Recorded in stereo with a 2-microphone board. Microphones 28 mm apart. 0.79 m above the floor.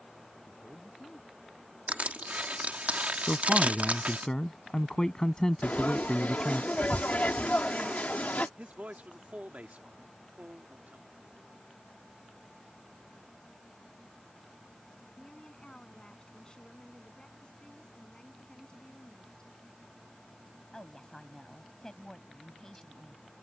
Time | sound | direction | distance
0.5 | a man speaking | 55° left (ahead or behind) | ?
1.9 | crushing | 65° right (ahead or behind) | ?
3.3 | a man speaking | 25° left (ahead or behind) | ?
5.6 | frying | 70° left (ahead or behind) | ?
8.6 | a man speaking | 65° right (ahead or behind) | ?
15.2 | a woman speaking | 35° left (ahead or behind) | ?
20.7 | a woman speaking | 25° left (ahead or behind) | ?